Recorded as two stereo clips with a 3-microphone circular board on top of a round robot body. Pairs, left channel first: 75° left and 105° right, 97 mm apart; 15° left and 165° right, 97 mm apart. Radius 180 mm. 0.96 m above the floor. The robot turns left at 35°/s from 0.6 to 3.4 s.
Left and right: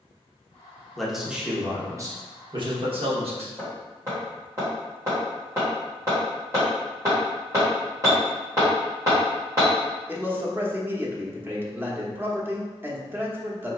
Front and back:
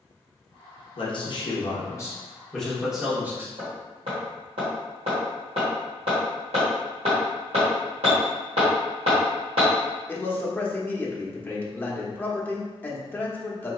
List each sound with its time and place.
1.0 s a man speaking: 10° right, 0.9 m; by 3.5 s 95° right, 0.9 m
3.6 s hammering: 170° right, 0.7 m
10.1 s a man speaking: 45° right, 1.0 m